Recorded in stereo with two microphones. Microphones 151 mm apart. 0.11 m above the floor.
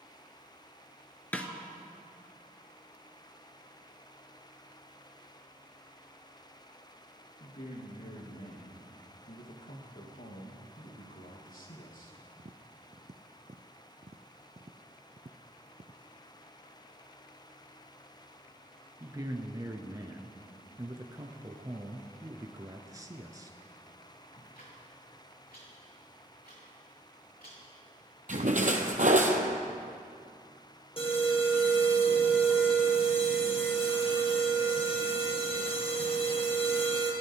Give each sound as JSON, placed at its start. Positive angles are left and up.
{"t": 1.3, "sound": "a snare drum", "side_deg": 10, "distance_m": 1.4}
{"t": 7.4, "sound": "a man speaking", "side_deg": 65, "distance_m": 3.5}
{"t": 12.4, "sound": "tapping", "side_deg": -50, "distance_m": 1.0}
{"t": 19.0, "sound": "a man speaking", "side_deg": -25, "distance_m": 1.4}
{"t": 24.3, "sound": "ticking", "side_deg": 70, "distance_m": 5.0}
{"t": 28.3, "sound": "a splash", "side_deg": -55, "distance_m": 1.5}
{"t": 31.0, "sound": "an alarm", "side_deg": 35, "distance_m": 2.5}